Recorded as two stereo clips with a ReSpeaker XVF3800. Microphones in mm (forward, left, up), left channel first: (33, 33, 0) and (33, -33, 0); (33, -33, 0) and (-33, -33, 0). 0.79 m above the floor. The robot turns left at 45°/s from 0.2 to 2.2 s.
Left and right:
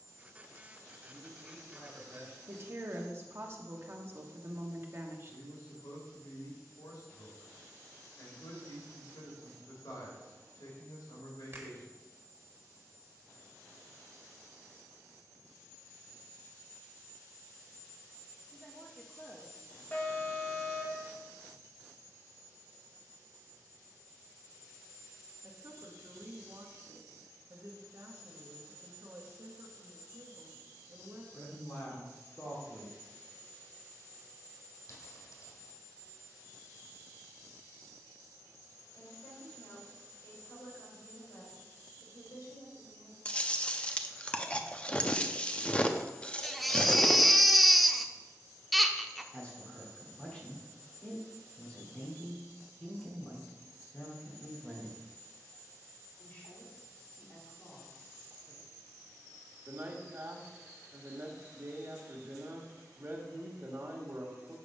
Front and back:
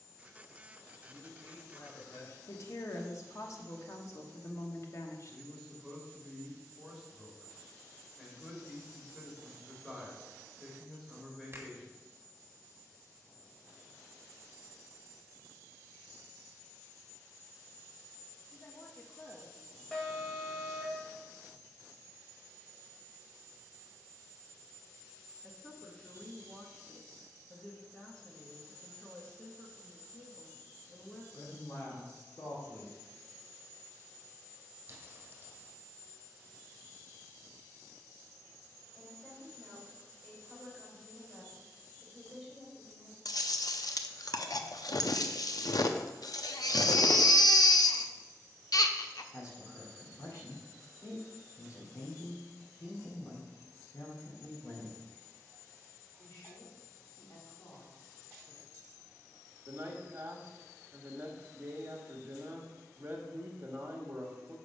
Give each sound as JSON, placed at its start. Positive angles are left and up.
{"t": 1.1, "sound": "a man speaking", "azimuth_deg": 15, "distance_m": 2.5}
{"t": 2.5, "sound": "a woman speaking", "azimuth_deg": -40, "distance_m": 1.1}
{"t": 5.3, "sound": "a man speaking", "azimuth_deg": 85, "distance_m": 3.0}
{"t": 11.5, "sound": "a finger snap", "azimuth_deg": -135, "distance_m": 1.4}
{"t": 18.5, "sound": "a woman speaking", "azimuth_deg": 25, "distance_m": 0.9}
{"t": 19.9, "sound": "an alarm", "azimuth_deg": 55, "distance_m": 1.6}
{"t": 25.4, "sound": "a woman speaking", "azimuth_deg": -70, "distance_m": 1.2}
{"t": 31.3, "sound": "a man speaking", "azimuth_deg": 40, "distance_m": 2.0}
{"t": 34.9, "sound": "footsteps", "azimuth_deg": 125, "distance_m": 1.6}
{"t": 39.0, "sound": "a woman speaking", "azimuth_deg": 90, "distance_m": 4.0}
{"t": 43.2, "sound": "chewing", "azimuth_deg": 20, "distance_m": 0.6}
{"t": 46.4, "sound": "a baby crying", "azimuth_deg": 0, "distance_m": 0.6}
{"t": 49.3, "sound": "a man speaking", "azimuth_deg": 25, "distance_m": 2.5}
{"t": 56.2, "sound": "a woman speaking", "azimuth_deg": 30, "distance_m": 2.5}
{"t": 59.7, "sound": "a man speaking", "azimuth_deg": -125, "distance_m": 1.3}